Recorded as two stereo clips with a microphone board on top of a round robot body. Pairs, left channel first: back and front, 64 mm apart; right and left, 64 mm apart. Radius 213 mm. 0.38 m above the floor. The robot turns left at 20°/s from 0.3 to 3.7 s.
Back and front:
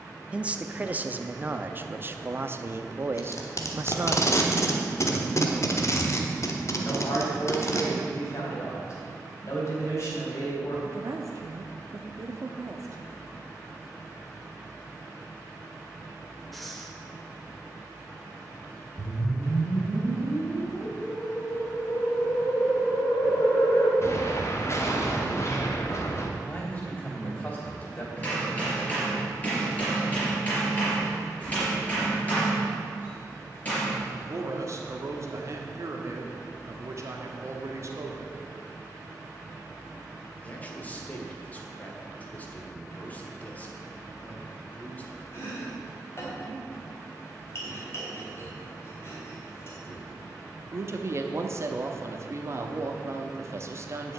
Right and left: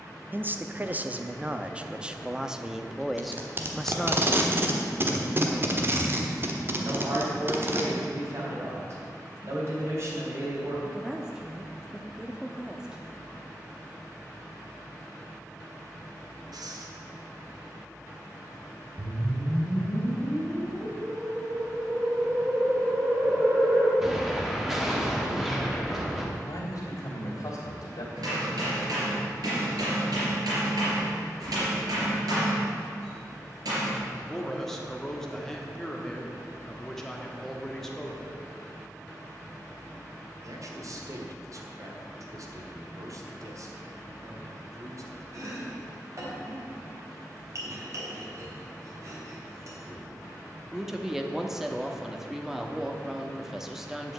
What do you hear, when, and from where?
0.3 s a man speaking: 60° left, 0.9 m; by 4.2 s 5° right, 0.9 m
3.2 s tape being pulled: 150° left, 1.4 m; by 7.8 s 140° left, 1.4 m
6.8 s a man speaking: 135° left, 3.5 m
10.8 s a woman speaking: 15° left, 1.0 m
16.5 s breathing: 90° left, 1.0 m
19.0 s a whoosh: 150° left, 2.5 m
24.0 s an explosion: 175° left, 1.8 m
26.4 s a man speaking: 115° right, 3 m
28.2 s hammering: 110° left, 4 m
34.1 s a man speaking: 5° right, 1.9 m
40.4 s a man speaking: 115° left, 1.8 m
45.3 s chopping: 130° left, 3 m
50.7 s a woman speaking: 10° left, 1.3 m